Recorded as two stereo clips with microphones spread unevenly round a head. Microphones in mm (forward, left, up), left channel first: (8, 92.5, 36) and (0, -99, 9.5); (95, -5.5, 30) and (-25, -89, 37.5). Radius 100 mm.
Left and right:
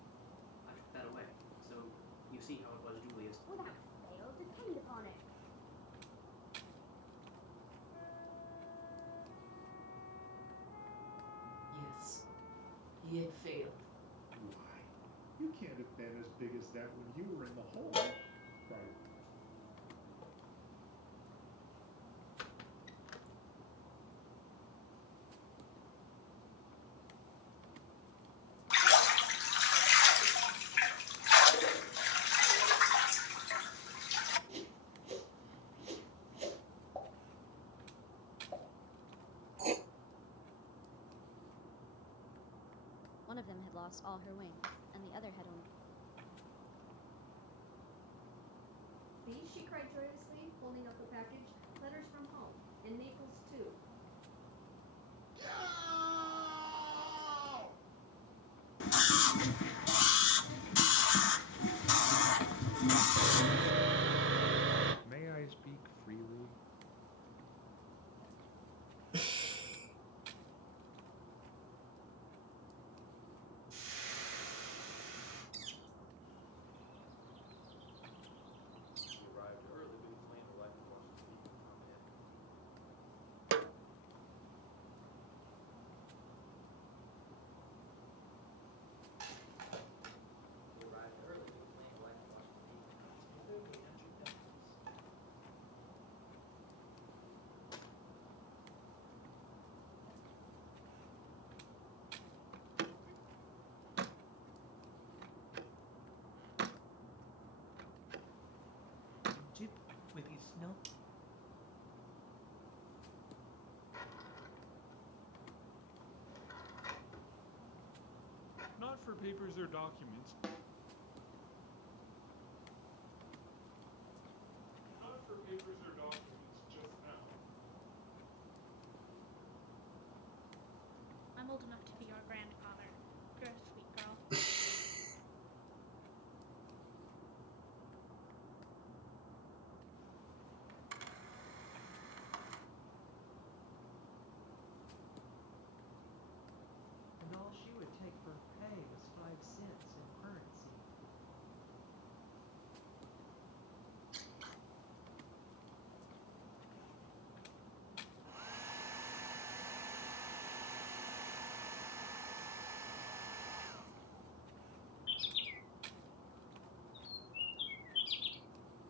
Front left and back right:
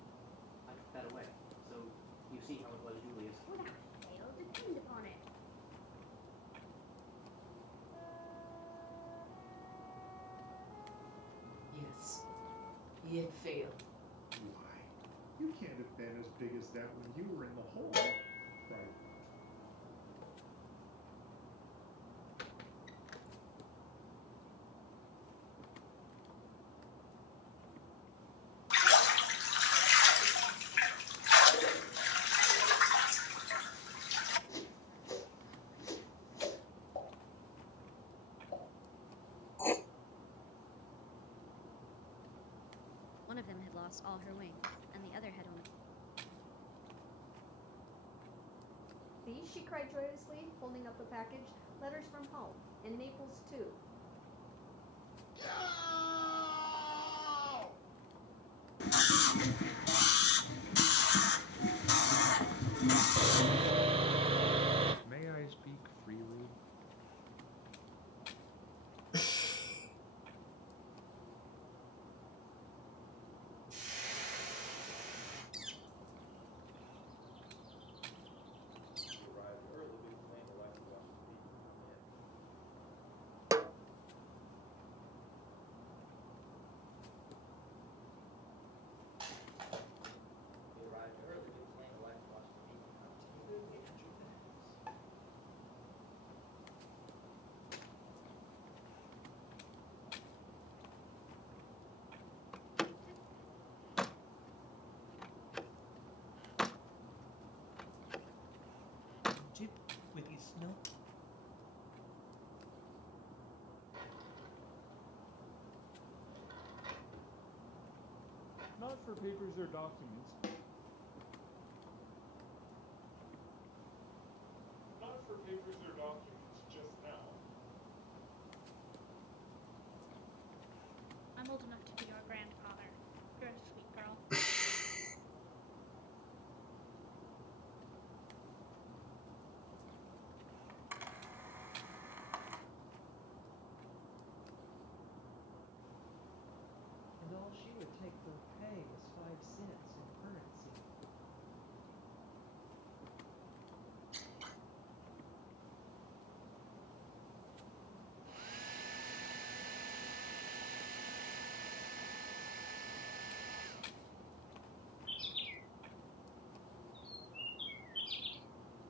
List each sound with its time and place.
0.7 s a man speaking: 120° left, 3.5 m
3.5 s a woman speaking: 15° left, 1.6 m
7.9 s a flute: 120° left, 3 m
11.7 s a woman speaking: 120° right, 8 m
14.3 s a man speaking: 145° right, 2.5 m
17.9 s a bell: 25° left, 2 m
22.4 s a squeak: 70° left, 1.4 m
28.7 s a splash: 55° left, 0.6 m
34.5 s a whoosh: 35° right, 2.5 m
37.0 s a pop: 5° left, 4 m
39.6 s writing: 40° right, 0.9 m
43.3 s a woman speaking: 25° left, 0.5 m
44.6 s a clap: 125° right, 3 m
49.3 s a woman speaking: 60° right, 2 m
55.4 s a scream: 25° right, 3.5 m
58.8 s a scream: 60° left, 1.5 m
63.2 s sawing: 110° right, 1.5 m
65.0 s a man speaking: 45° left, 0.9 m
69.1 s breathing: 25° right, 2 m
73.7 s frying: 110° right, 8 m
75.5 s a bird: 70° right, 1.1 m
79.2 s a man speaking: 80° left, 4 m
83.5 s a snare drum: 75° right, 0.6 m
89.2 s a rattle: 90° right, 5 m
90.7 s a man speaking: 110° right, 8 m
93.2 s a man speaking: 60° left, 6 m
94.9 s a pop: 65° right, 2.5 m
97.7 s a gunshot: 25° left, 2 m
102.5 s a door slam: 55° right, 0.9 m
109.3 s a man speaking: 5° left, 2 m
110.8 s a snare drum: 35° right, 1.6 m
113.9 s a drawer: 150° left, 1.5 m
118.8 s a man speaking: 110° left, 1.0 m
120.4 s a snare drum: 5° left, 1.8 m
125.0 s a man speaking: 105° right, 8 m
131.4 s a woman speaking: 130° right, 1.3 m
134.3 s breathing: 50° right, 0.9 m
140.7 s a camera shutter: 75° right, 1.8 m
147.2 s a woman speaking: 75° left, 1.4 m
154.1 s scissors: 100° right, 8.5 m
158.2 s a hair dryer: 175° right, 0.8 m
165.1 s a bird: 120° left, 2.5 m